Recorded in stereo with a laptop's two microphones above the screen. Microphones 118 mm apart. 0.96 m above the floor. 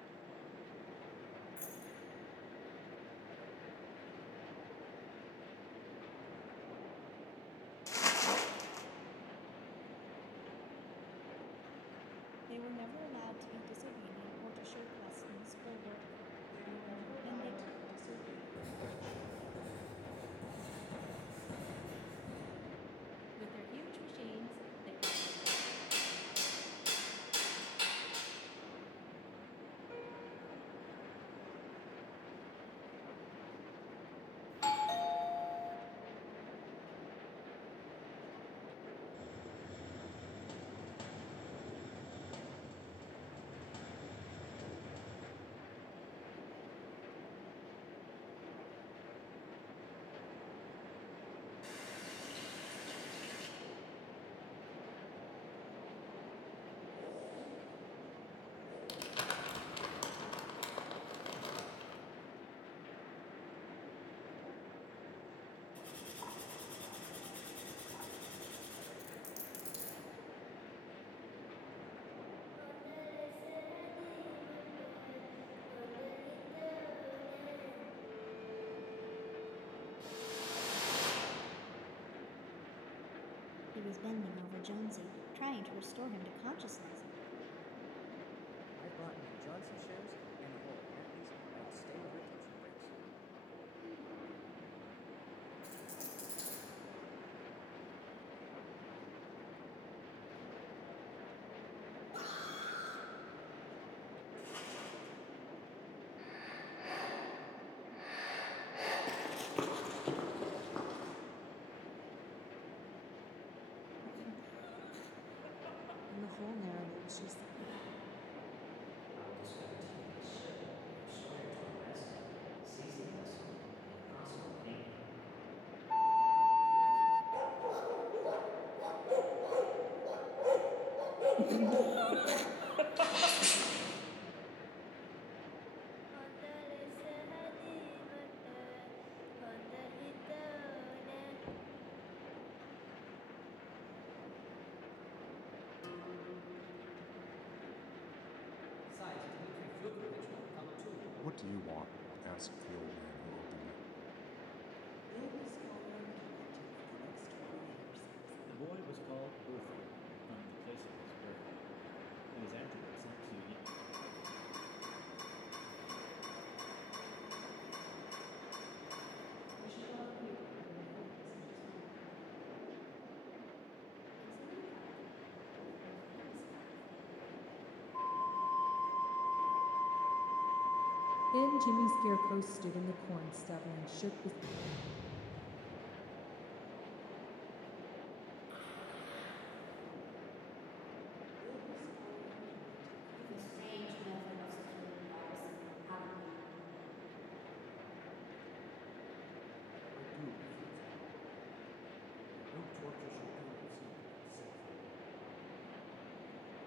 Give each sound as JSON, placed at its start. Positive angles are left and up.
{"t": 1.6, "sound": "keys jangling", "side_deg": 20, "distance_m": 4.0}
{"t": 7.9, "sound": "crumpling", "side_deg": 25, "distance_m": 0.7}
{"t": 12.5, "sound": "a woman speaking", "side_deg": -70, "distance_m": 0.6}
{"t": 16.5, "sound": "a woman speaking", "side_deg": 75, "distance_m": 3.0}
{"t": 18.6, "sound": "writing", "side_deg": 50, "distance_m": 6.0}
{"t": 23.4, "sound": "a woman speaking", "side_deg": -5, "distance_m": 1.0}
{"t": 25.0, "sound": "hammering", "side_deg": -50, "distance_m": 2.5}
{"t": 29.9, "sound": "a piano", "side_deg": -20, "distance_m": 3.0}
{"t": 34.5, "sound": "a doorbell", "side_deg": 25, "distance_m": 0.7}
{"t": 39.1, "sound": "a hiss", "side_deg": 45, "distance_m": 1.5}
{"t": 51.6, "sound": "a running tap", "side_deg": 5, "distance_m": 4.0}
{"t": 56.9, "sound": "a zipper", "side_deg": -85, "distance_m": 4.5}
{"t": 58.9, "sound": "crumpling", "side_deg": 50, "distance_m": 1.4}
{"t": 65.8, "sound": "cutlery clinking", "side_deg": 15, "distance_m": 1.9}
{"t": 69.0, "sound": "a dropped coin", "side_deg": -65, "distance_m": 1.3}
{"t": 72.6, "sound": "singing", "side_deg": -40, "distance_m": 2.0}
{"t": 77.9, "sound": "a violin", "side_deg": -60, "distance_m": 1.2}
{"t": 80.0, "sound": "a whoosh", "side_deg": -45, "distance_m": 5.0}
{"t": 83.8, "sound": "a woman speaking", "side_deg": -65, "distance_m": 0.6}
{"t": 88.8, "sound": "a man speaking", "side_deg": 20, "distance_m": 0.7}
{"t": 93.8, "sound": "throat clearing", "side_deg": -60, "distance_m": 6.5}
{"t": 95.6, "sound": "a dropped coin", "side_deg": 20, "distance_m": 6.0}
{"t": 102.1, "sound": "a scream", "side_deg": -65, "distance_m": 2.5}
{"t": 104.4, "sound": "crumpling", "side_deg": 20, "distance_m": 5.5}
{"t": 106.2, "sound": "breathing", "side_deg": -5, "distance_m": 3.5}
{"t": 109.1, "sound": "running footsteps", "side_deg": 0, "distance_m": 1.3}
{"t": 114.0, "sound": "laughter", "side_deg": 55, "distance_m": 1.1}
{"t": 116.1, "sound": "a woman speaking", "side_deg": -30, "distance_m": 0.5}
{"t": 117.6, "sound": "a cough", "side_deg": 55, "distance_m": 6.0}
{"t": 119.1, "sound": "a man speaking", "side_deg": -30, "distance_m": 3.5}
{"t": 125.9, "sound": "a flute", "side_deg": 0, "distance_m": 0.6}
{"t": 127.3, "sound": "a dog barking", "side_deg": -35, "distance_m": 1.4}
{"t": 131.4, "sound": "laughter", "side_deg": -60, "distance_m": 0.7}
{"t": 133.0, "sound": "a sneeze", "side_deg": -5, "distance_m": 1.9}
{"t": 136.1, "sound": "singing", "side_deg": -5, "distance_m": 1.0}
{"t": 141.4, "sound": "knocking", "side_deg": -55, "distance_m": 0.6}
{"t": 145.8, "sound": "a guitar", "side_deg": 30, "distance_m": 0.7}
{"t": 148.9, "sound": "a man speaking", "side_deg": 20, "distance_m": 5.5}
{"t": 151.2, "sound": "a man speaking", "side_deg": 35, "distance_m": 0.6}
{"t": 155.1, "sound": "a woman speaking", "side_deg": 70, "distance_m": 1.9}
{"t": 158.5, "sound": "a man speaking", "side_deg": 60, "distance_m": 0.9}
{"t": 163.7, "sound": "a rattle", "side_deg": 50, "distance_m": 5.0}
{"t": 169.6, "sound": "a woman speaking", "side_deg": 75, "distance_m": 4.5}
{"t": 174.2, "sound": "a woman speaking", "side_deg": 80, "distance_m": 3.0}
{"t": 177.9, "sound": "a flute", "side_deg": 25, "distance_m": 0.7}
{"t": 181.3, "sound": "a woman speaking", "side_deg": 35, "distance_m": 0.6}
{"t": 184.4, "sound": "an explosion", "side_deg": 30, "distance_m": 4.0}
{"t": 188.5, "sound": "a splash", "side_deg": -75, "distance_m": 6.5}
{"t": 191.4, "sound": "a woman speaking", "side_deg": -35, "distance_m": 2.5}
{"t": 193.2, "sound": "a woman speaking", "side_deg": -80, "distance_m": 2.5}
{"t": 199.9, "sound": "a man speaking", "side_deg": 15, "distance_m": 1.2}